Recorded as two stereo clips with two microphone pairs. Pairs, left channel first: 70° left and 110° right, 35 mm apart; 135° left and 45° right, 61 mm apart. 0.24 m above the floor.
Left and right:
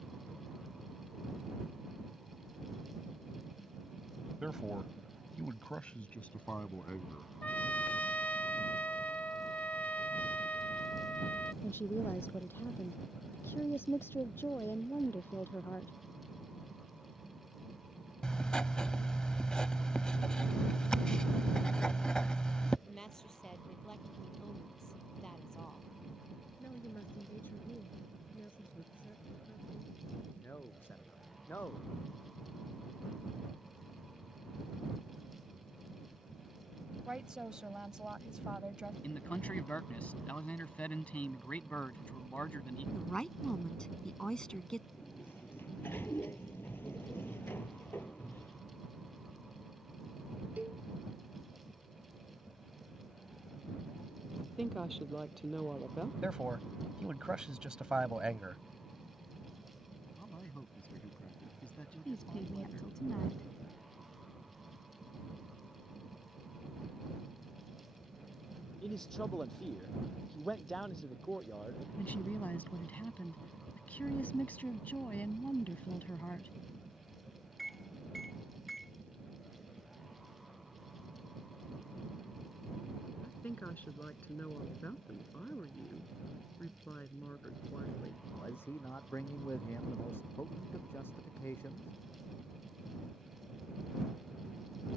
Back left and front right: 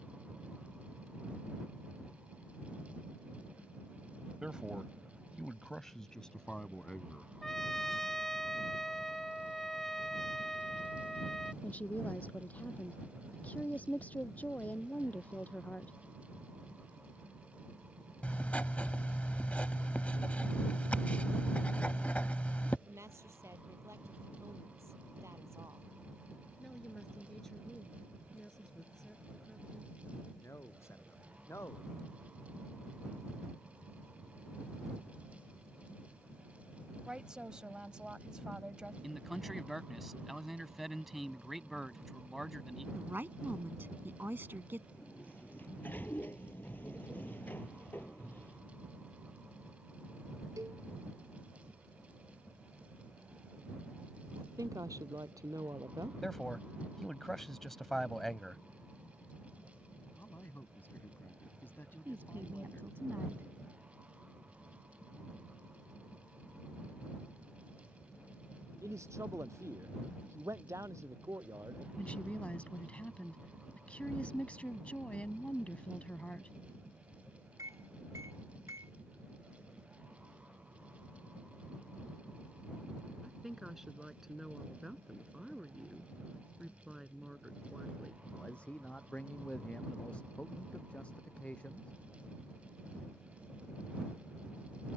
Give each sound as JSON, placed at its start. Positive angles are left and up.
{"t": 4.4, "sound": "a man speaking", "azimuth_deg": -80}
{"t": 7.4, "sound": "a trumpet", "azimuth_deg": 55}
{"t": 11.6, "sound": "a woman speaking", "azimuth_deg": 70}
{"t": 18.2, "sound": "writing", "azimuth_deg": 110}
{"t": 22.9, "sound": "a woman speaking", "azimuth_deg": -5}
{"t": 26.6, "sound": "a woman speaking", "azimuth_deg": 55}
{"t": 30.4, "sound": "a man speaking", "azimuth_deg": 95}
{"t": 37.0, "sound": "a woman speaking", "azimuth_deg": -95}
{"t": 39.0, "sound": "a man speaking", "azimuth_deg": 45}
{"t": 43.0, "sound": "a woman speaking", "azimuth_deg": 5}
{"t": 44.9, "sound": "a sliding door", "azimuth_deg": 80}
{"t": 50.6, "sound": "a cowbell", "azimuth_deg": -60}
{"t": 54.4, "sound": "a woman speaking", "azimuth_deg": -25}
{"t": 56.2, "sound": "a man speaking", "azimuth_deg": -145}
{"t": 60.0, "sound": "a man speaking", "azimuth_deg": 100}
{"t": 62.0, "sound": "a woman speaking", "azimuth_deg": -5}
{"t": 68.8, "sound": "a man speaking", "azimuth_deg": -10}
{"t": 72.0, "sound": "a woman speaking", "azimuth_deg": 75}
{"t": 77.6, "sound": "a microwave", "azimuth_deg": -20}
{"t": 83.2, "sound": "a woman speaking", "azimuth_deg": 40}
{"t": 88.3, "sound": "a man speaking", "azimuth_deg": 65}